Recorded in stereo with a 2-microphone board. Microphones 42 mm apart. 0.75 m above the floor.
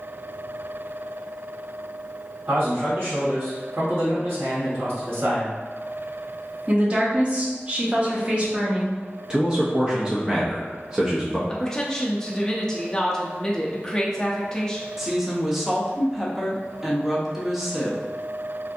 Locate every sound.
2.5 s a man speaking: 55° right (ahead or behind), 1.6 m
6.7 s a woman speaking: 30° right (ahead or behind), 0.9 m
9.3 s a man speaking: 20° right (ahead or behind), 0.6 m
11.5 s a woman speaking: 15° left (ahead or behind), 0.6 m
15.0 s a woman speaking: 5° right (ahead or behind), 0.7 m